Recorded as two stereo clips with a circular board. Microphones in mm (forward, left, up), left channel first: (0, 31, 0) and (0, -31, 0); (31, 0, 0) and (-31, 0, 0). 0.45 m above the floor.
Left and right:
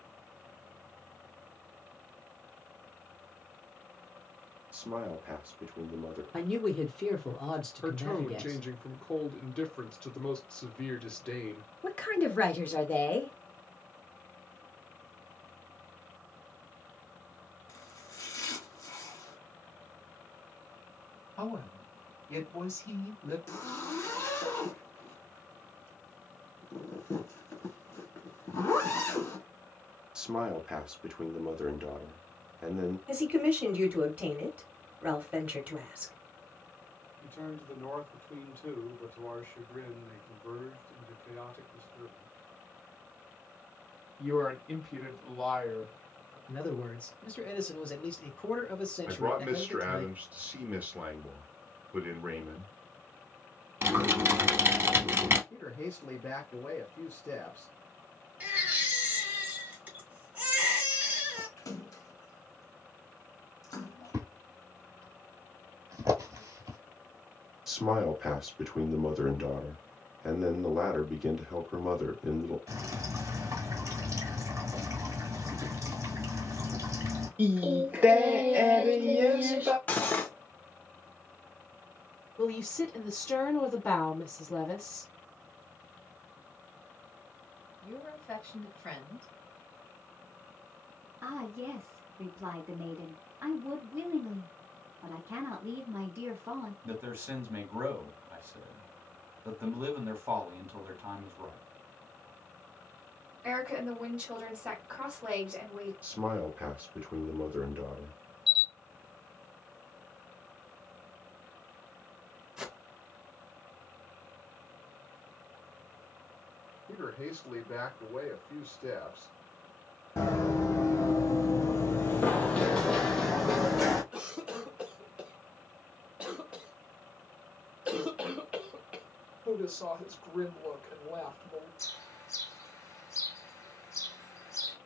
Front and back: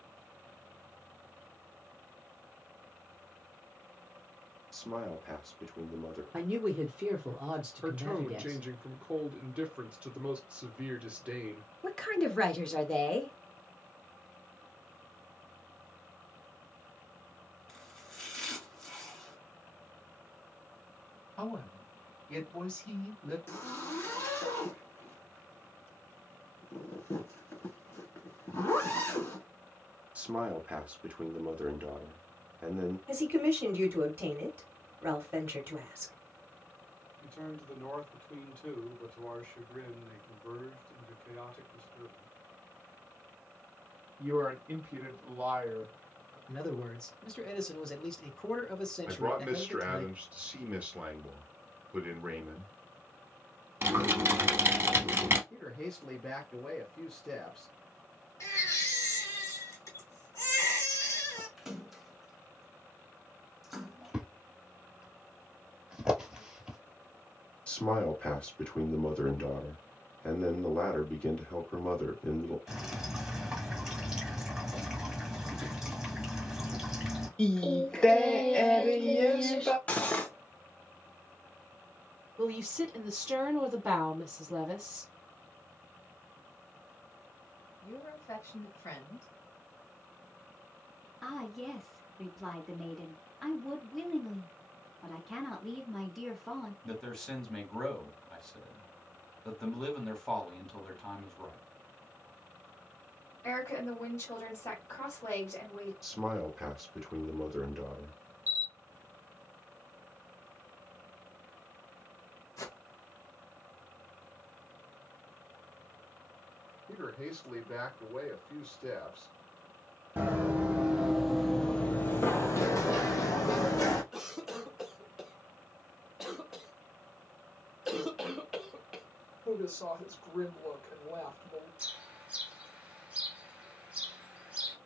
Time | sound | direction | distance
4.7 | a man speaking | 80° right | 1.0 m
6.3 | a man speaking | 150° left | 0.8 m
7.8 | a man speaking | 140° left | 0.8 m
11.8 | a woman speaking | 65° left | 0.8 m
17.7 | chopping | 80° left | 1.4 m
21.4 | a woman speaking | 65° left | 2.0 m
23.5 | a zipper | 45° left | 1.4 m
30.1 | a man speaking | 150° right | 0.7 m
33.1 | a woman speaking | 140° right | 1.1 m
37.2 | a man speaking | 55° left | 1.8 m
44.2 | a man speaking | straight behind | 1.3 m
46.5 | a man speaking | 55° left | 0.9 m
49.1 | a man speaking | 135° right | 1.0 m
53.8 | typing on a keyboard | 135° right | 0.6 m
55.5 | a man speaking | 70° left | 0.8 m
58.4 | a baby crying | 30° right | 1.9 m
61.6 | a splash | 95° left | 0.9 m
64.1 | a thud | 105° right | 0.9 m
67.7 | a man speaking | 15° right | 1.4 m
72.7 | dripping | 100° right | 1.0 m
77.4 | singing | 60° right | 0.6 m
79.9 | cutlery clinking | 45° left | 0.6 m
82.4 | a woman speaking | 125° left | 1.0 m
87.8 | a woman speaking | 20° left | 2.0 m
91.2 | a woman speaking | 90° right | 0.8 m
96.8 | a man speaking | 80° right | 1.3 m
103.4 | a woman speaking | 30° right | 1.9 m
106.0 | a man speaking | 100° right | 1.3 m
108.5 | a camera shutter | 165° right | 1.3 m
112.6 | a whoosh | 15° right | 0.7 m
116.9 | a man speaking | 65° left | 1.6 m
120.2 | running footsteps | 125° left | 1.1 m
124.1 | a cough | 110° right | 0.8 m
129.4 | a woman speaking | 30° left | 2 m
131.8 | a bird | 110° left | 1.7 m